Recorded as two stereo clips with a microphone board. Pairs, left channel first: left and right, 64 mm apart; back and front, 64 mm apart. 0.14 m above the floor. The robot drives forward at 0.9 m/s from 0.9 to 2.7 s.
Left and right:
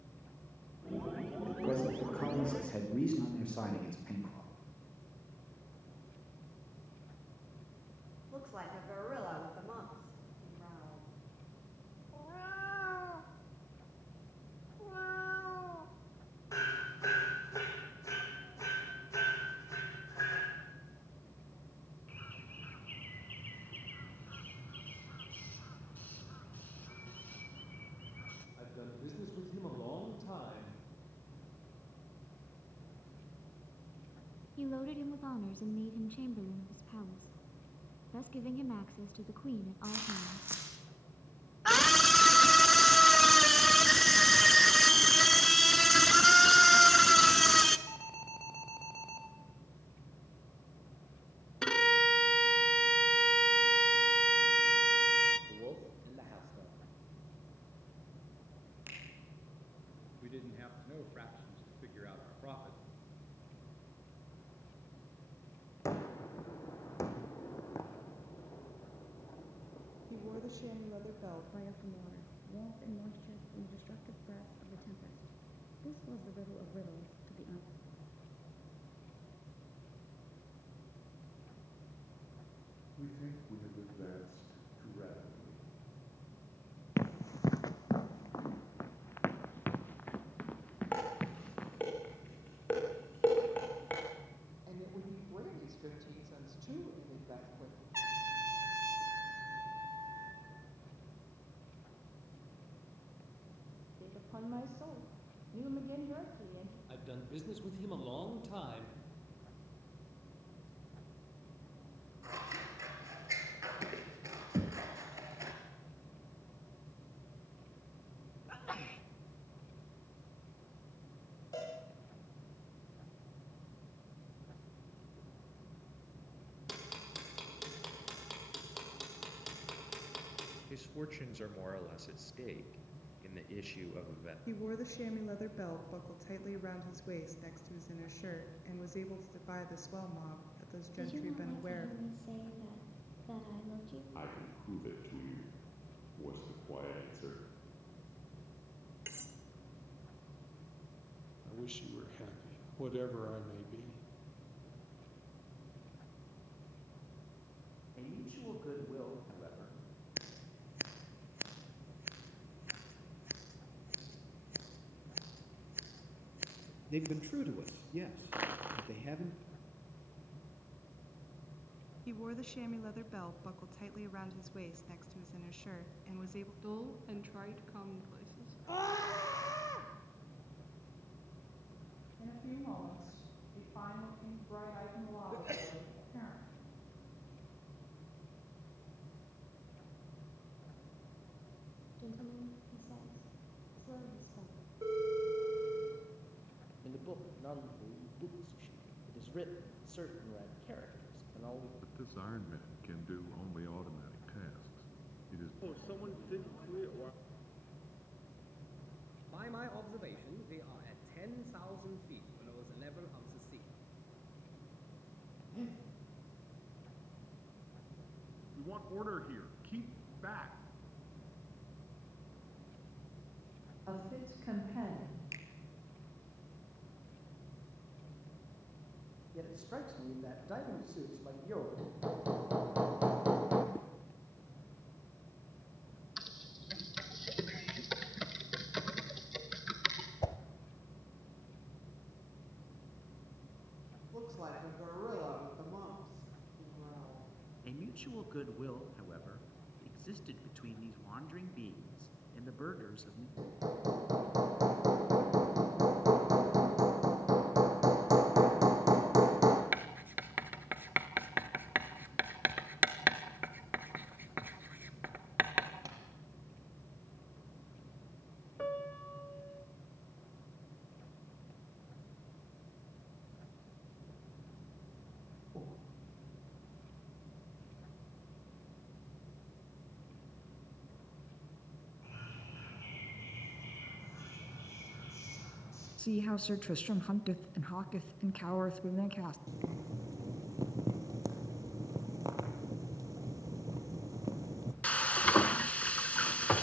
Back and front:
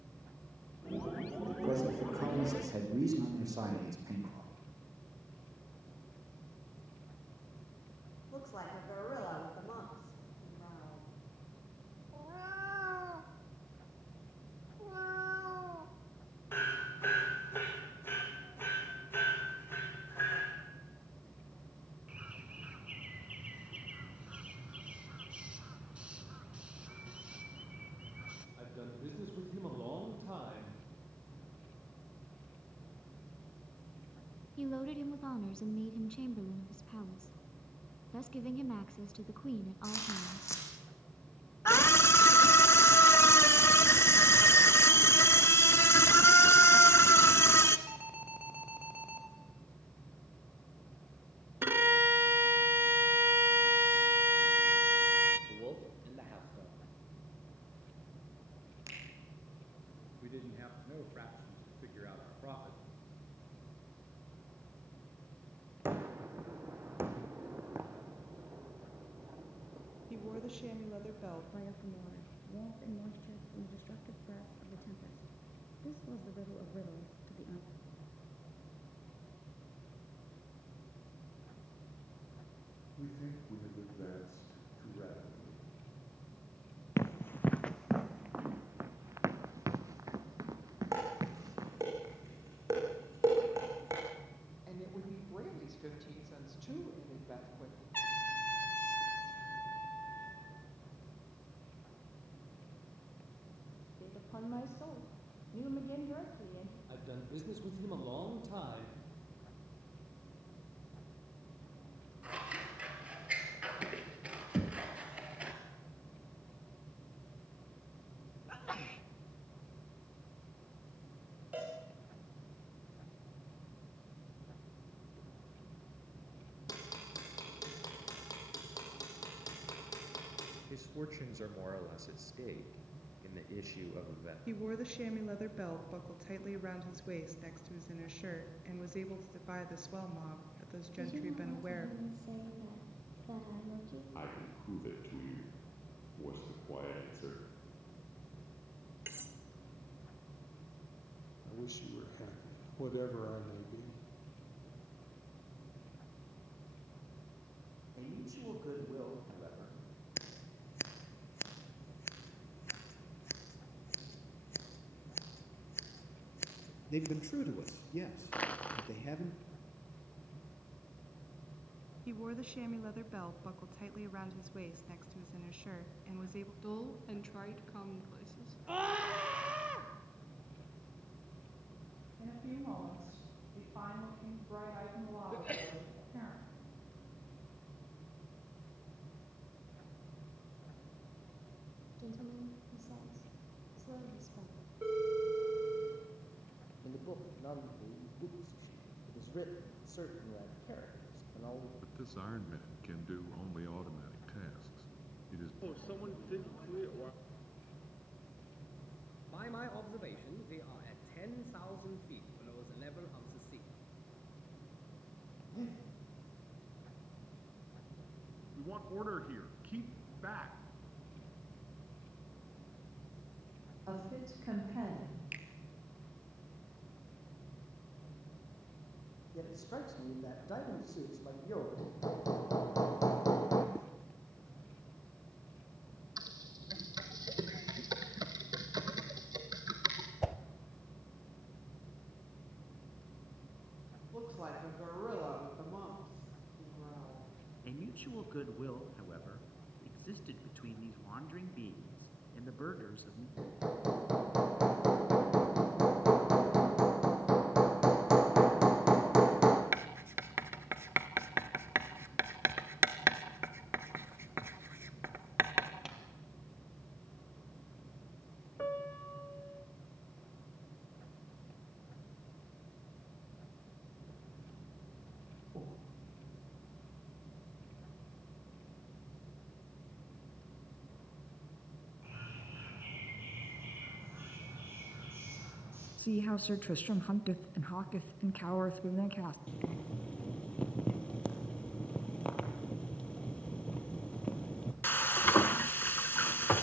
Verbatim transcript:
Because the colors had reason on their side against paintball. Looks like a gorilla with the mumps. I've done business with him a long time. He loaded him with honors and made him chamberlain of his palace, thus giving him access to the queen at all times. The wolf and the house dog. We didn't have to know fractions to figure out our profit. He wore the chamois leather belt. Fire from water, warmth and moisture from the destructive breath of the tempest. This was the riddle of riddles to the un- We think we have advanced too rapidly. And it would be Brandy's fifteen cents too if they that quickly. Take upon my soul. Knew him again directly, and I've done business with him a long time. His fortunes are more or less at stake in the issue of events. He wore the chamois leather belt buckled tightly around his waist next to his inner shirt, and was able to defy the swell mob that those gentry had been aware of. Say that, that I love you? I can prove it to you, was the quiet answer. I wish you were happy, whatever I may be. A mutual goodwill, however. They've been true to us, yes, but they haven't. He wore the chamois leather belt buckled tightly around his waist next to his inner shirt, and was able to dull and trite commonplaces. In a few moments, a fine-looking, bright-eyed mulatto was apparent. Gentlemen, he says, slowly spoke. In the book, none who books she. It is written in certain red characters, and all. But this Iron Man can do only automatic tasks. It is. Oh, someone did clear. By my observation, they are at ten thousand feet below the level of the sea. We want order here. Keep back. A fit companion. Yet it strikes me that diamond suits like yours. Looks like a gorilla with the mumps, he growled. A mutual goodwill, however, existed between these wandering beings and the burghers of See how Sir Tristram hunteth and hawketh and cowereth within a castle.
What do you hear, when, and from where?
1.5 s a man speaking: 15° left, 7.5 m; by 4.5 s 20° left, 6.5 m
8.3 s a woman speaking: 160° right, 9 m
12.1 s a cat meowing: 35° left, 1.5 m
16.5 s hammering: 125° left, 5 m
22.1 s a bird: 55° left, 1.5 m
28.6 s a man speaking: 55° left, 5.5 m
34.6 s a woman speaking: 120° left, 1.4 m
39.8 s tearing paper: 140° right, 5 m
41.6 s a scream: 175° left, 1.3 m
47.9 s an alarm: 55° left, 1.9 m
51.6 s a violin: 20° left, 1.1 m
55.5 s a man speaking: 60° right, 4 m
58.9 s a finger snap: 35° right, 5.5 m
60.2 s a man speaking: 30° right, 2.5 m
65.8 s a gunshot: 55° left, 2 m
70.1 s a woman speaking: 80° right, 3.5 m
71.5 s a woman speaking: 140° left, 1.8 m
83.0 s a man speaking: 140° left, 7.5 m
87.0 s running footsteps: 135° left, 0.8 m; by 91.8 s 20° left, 2.5 m
90.9 s dishes clattering: 25° left, 8 m
94.7 s a woman speaking: 90° right, 6 m
97.9 s a trumpet: 125° right, 3.5 m
104.0 s a woman speaking: 135° right, 4.5 m
106.9 s a man speaking: straight ahead, 4.5 m
112.2 s scissors: 70° right, 3 m
114.5 s knocking: 85° right, 1.8 m
118.5 s a sneeze: 135° left, 1.2 m
121.5 s a cowbell: 65° left, 8.5 m
126.7 s ticking: straight behind, 6.5 m
130.7 s a man speaking: straight ahead, 2.5 m
134.5 s a woman speaking: 75° left, 3 m
141.0 s a woman speaking: 5° left, 5 m
144.2 s a man speaking: 135° left, 3.5 m
149.1 s cutlery clinking: 45° right, 1.3 m
151.4 s a man speaking: 170° left, 3 m
157.9 s a man speaking: 25° left, 7.5 m
160.2 s scissors: 135° right, 1.8 m
166.9 s a man speaking: 140° right, 2.5 m
168.3 s crushing: 125° right, 0.6 m
172.1 s a woman speaking: 30° left, 1.0 m
176.6 s a woman speaking: 115° right, 1.8 m
178.7 s a scream: 70° left, 3 m
182.2 s a woman speaking: 50° left, 7 m
185.3 s a sneeze: 115° right, 2.0 m
192.0 s a woman speaking: 30° left, 5.5 m
194.8 s a phone ringing: 55° right, 9 m
196.8 s a man speaking: 170° left, 3.5 m
201.8 s a man speaking: 105° left, 1.3 m
205.6 s a microwave: 130° left, 1.2 m
209.3 s a man speaking: 130° right, 2 m
215.5 s breathing: 165° left, 6 m
218.6 s a man speaking: 50° right, 1.9 m
223.9 s a woman speaking: 35° right, 9 m
225.3 s a finger snap: 65° right, 1.9 m
229.3 s a man speaking: 160° right, 6 m
231.8 s hammering: 155° right, 2.5 m
233.8 s a zipper: 150° left, 0.8 m
236.2 s typing on a keyboard: straight ahead, 2.5 m
240.2 s a whoosh: 85° left, 1.0 m
244.1 s a woman speaking: 65° right, 6.5 m
247.6 s a man speaking: 150° left, 1.9 m
253.4 s hammering: 75° right, 2.5 m
259.7 s writing: 40° right, 1.1 m
265.9 s tapping: 80° right, 3.5 m
268.6 s a piano: 145° left, 1.2 m
275.6 s breathing: 20° right, 7 m
282.0 s a bird: 50° left, 9 m
286.0 s a woman speaking: 145° left, 1.1 m
289.5 s boiling: 110° right, 1.6 m
294.8 s frying: 150° left, 0.6 m